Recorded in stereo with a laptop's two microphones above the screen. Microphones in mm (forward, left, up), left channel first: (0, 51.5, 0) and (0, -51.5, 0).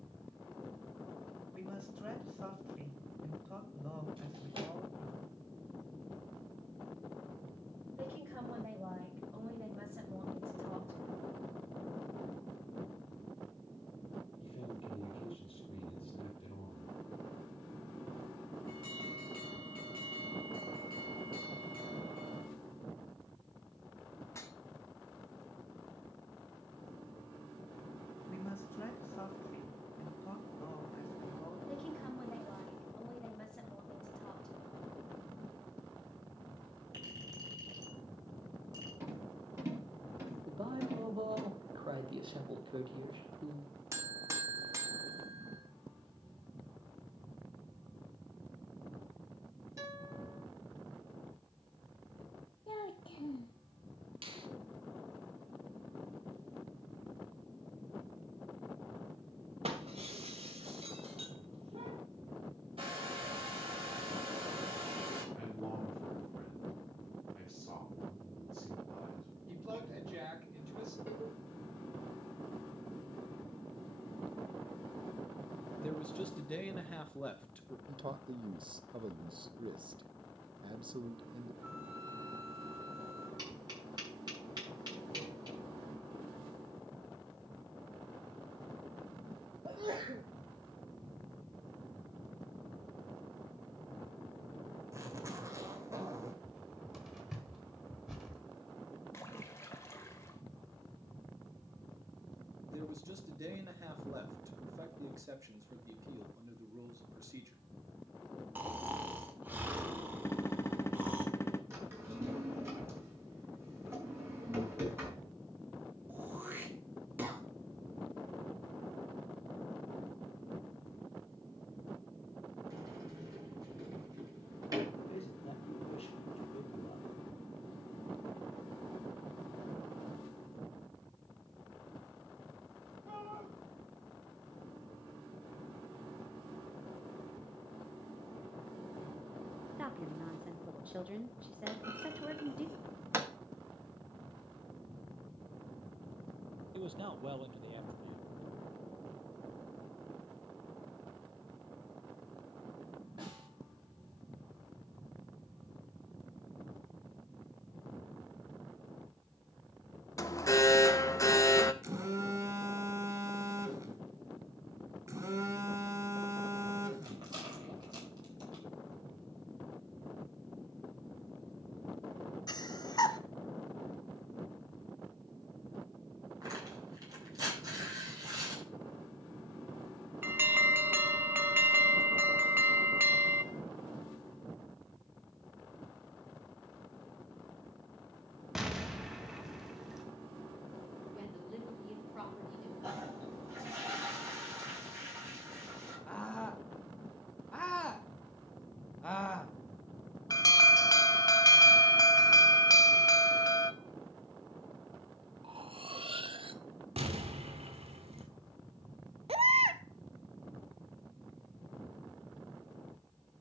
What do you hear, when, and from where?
1.5 s a man speaking: 15° right (ahead or behind), 5.5 m
4.2 s a drawer: 55° right (ahead or behind), 4.5 m
8.0 s a woman speaking: 20° right (ahead or behind), 6.5 m
14.4 s a man speaking: 65° left (ahead or behind), 4 m
18.7 s an alarm: 50° right (ahead or behind), 5 m
24.3 s a whoosh: 25° left (ahead or behind), 1.1 m
28.3 s a man speaking: 20° left (ahead or behind), 1.6 m
31.7 s a woman speaking: 10° left (ahead or behind), 2.0 m
36.9 s a clink: 40° right (ahead or behind), 4.5 m
39.0 s a rattle: 25° right (ahead or behind), 6.5 m
40.5 s a man speaking: 50° right (ahead or behind), 1.5 m
43.9 s a buzzer: 25° right (ahead or behind), 1.5 m
49.8 s a guitar: 30° right (ahead or behind), 7 m
52.7 s a child speaking: 55° left (ahead or behind), 0.7 m
54.2 s a finger snap: 60° right (ahead or behind), 1.7 m
59.6 s breaking glass: 80° right, 2.0 m
62.8 s a hair dryer: 60° right (ahead or behind), 4.5 m
65.3 s a man speaking: centre (ahead or behind), 3 m
69.5 s a woman speaking: 25° right (ahead or behind), 7 m
71.1 s a cowbell: 20° right (ahead or behind), 7 m
75.8 s a man speaking: 10° left (ahead or behind), 1.1 m
77.9 s a man speaking: 50° right (ahead or behind), 0.6 m
81.6 s a flute: 20° right (ahead or behind), 4 m
83.4 s tapping: 40° right (ahead or behind), 6.5 m
89.7 s a sneeze: 50° right (ahead or behind), 1.3 m
94.9 s a zipper: 30° right (ahead or behind), 2.0 m
96.4 s a cupboard door: 5° right (ahead or behind), 4 m
99.1 s a splash: 25° left (ahead or behind), 1.8 m
102.7 s a man speaking: 30° right (ahead or behind), 2 m
108.5 s snoring: 20° right (ahead or behind), 2.0 m
110.2 s a gunshot: 25° left (ahead or behind), 0.6 m
111.7 s a drawer: 25° right (ahead or behind), 5 m
116.1 s throat clearing: 20° right (ahead or behind), 3 m
122.7 s a sliding door: 35° right (ahead or behind), 5 m
125.0 s a man speaking: 75° left (ahead or behind), 3 m
133.1 s a shout: 20° right (ahead or behind), 7 m
139.8 s a woman speaking: 15° right (ahead or behind), 0.7 m
141.7 s a clunk: 25° right (ahead or behind), 1.2 m
146.7 s a man speaking: 60° right (ahead or behind), 0.6 m
153.2 s a snare drum: 50° right (ahead or behind), 4.5 m
160.2 s an alarm: 30° left (ahead or behind), 0.7 m
161.8 s a phone buzzing: 30° right (ahead or behind), 1.2 m
167.0 s a rattle: 45° right (ahead or behind), 4.5 m
172.5 s breathing: 40° left (ahead or behind), 0.7 m
176.4 s tearing paper: 35° right (ahead or behind), 5 m
180.2 s an alarm: 20° right (ahead or behind), 0.5 m
188.6 s an explosion: 5° right (ahead or behind), 1.1 m
191.1 s a woman speaking: 5° right (ahead or behind), 2.5 m
192.8 s a toilet flushing: 25° right (ahead or behind), 5 m
196.1 s a scream: 10° left (ahead or behind), 1.4 m
200.3 s an alarm: 35° left (ahead or behind), 0.7 m
205.4 s cutlery clinking: 60° right (ahead or behind), 0.6 m
207.0 s an explosion: 75° right (ahead or behind), 1.5 m
209.3 s a baby crying: 70° right (ahead or behind), 0.6 m